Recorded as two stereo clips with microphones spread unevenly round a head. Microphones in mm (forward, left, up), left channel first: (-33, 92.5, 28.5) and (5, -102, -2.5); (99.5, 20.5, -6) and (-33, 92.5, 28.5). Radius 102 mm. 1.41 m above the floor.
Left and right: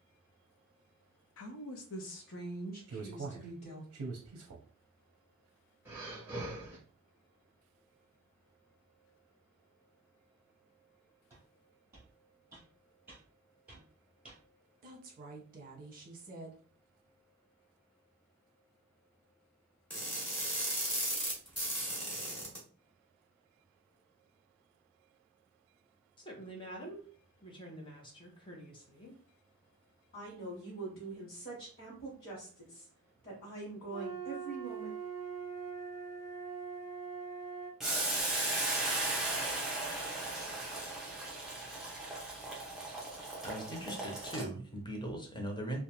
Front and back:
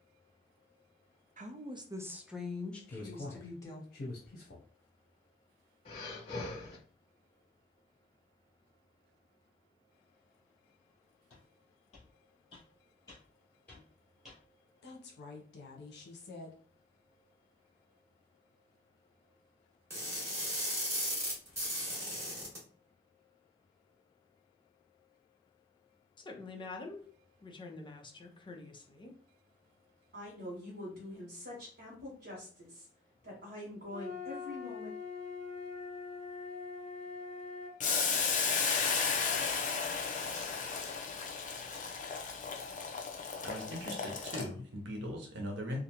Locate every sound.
1.4 s a woman speaking: 110° left, 0.5 m; by 3.9 s 35° left, 1.4 m
2.9 s a man speaking: 70° right, 0.5 m
5.8 s breathing: 10° left, 1.2 m
11.3 s footsteps: 5° left, 1.9 m; by 14.4 s 175° left, 1.4 m
14.8 s a woman speaking: 30° right, 0.8 m
19.9 s crushing: 155° left, 1.1 m
26.2 s a woman speaking: 35° left, 0.7 m
30.1 s a woman speaking: 145° left, 0.9 m
33.9 s a flute: 25° left, 0.8 m
37.8 s boiling: 5° left, 0.6 m
43.4 s a man speaking: 170° left, 0.6 m